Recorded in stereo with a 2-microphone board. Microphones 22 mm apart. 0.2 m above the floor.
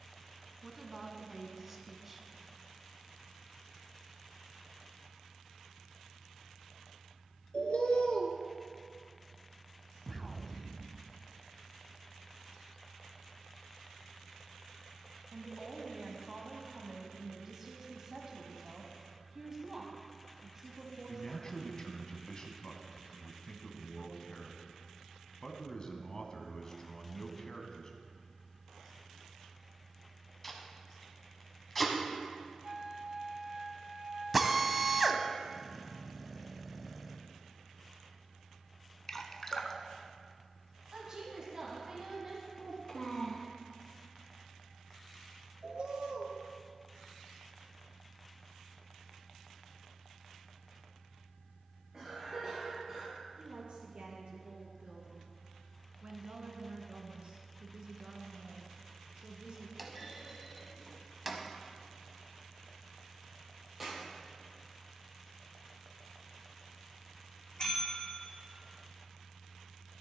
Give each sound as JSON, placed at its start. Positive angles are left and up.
{"t": 0.6, "sound": "a woman speaking", "side_deg": -15, "distance_m": 1.3}
{"t": 7.5, "sound": "a bird", "side_deg": 70, "distance_m": 1.2}
{"t": 10.1, "sound": "an explosion", "side_deg": 0, "distance_m": 0.6}
{"t": 15.3, "sound": "a woman speaking", "side_deg": -15, "distance_m": 1.2}
{"t": 21.1, "sound": "a man speaking", "side_deg": 40, "distance_m": 1.3}
{"t": 30.4, "sound": "tape being pulled", "side_deg": 10, "distance_m": 1.8}
{"t": 32.6, "sound": "a flute", "side_deg": -45, "distance_m": 1.1}
{"t": 34.3, "sound": "a drill", "side_deg": -5, "distance_m": 0.7}
{"t": 39.1, "sound": "dripping", "side_deg": 25, "distance_m": 1.0}
{"t": 40.9, "sound": "a woman speaking", "side_deg": -35, "distance_m": 1.8}
{"t": 42.6, "sound": "a child speaking", "side_deg": 35, "distance_m": 1.6}
{"t": 45.6, "sound": "a bird", "side_deg": -60, "distance_m": 1.7}
{"t": 51.9, "sound": "a cough", "side_deg": -25, "distance_m": 5.0}
{"t": 53.4, "sound": "a woman speaking", "side_deg": -70, "distance_m": 3.0}
{"t": 56.0, "sound": "a woman speaking", "side_deg": -60, "distance_m": 1.9}
{"t": 59.8, "sound": "a clunk", "side_deg": -5, "distance_m": 1.3}
{"t": 63.8, "sound": "a clap", "side_deg": -5, "distance_m": 4.5}
{"t": 67.6, "sound": "a bell", "side_deg": 35, "distance_m": 2.5}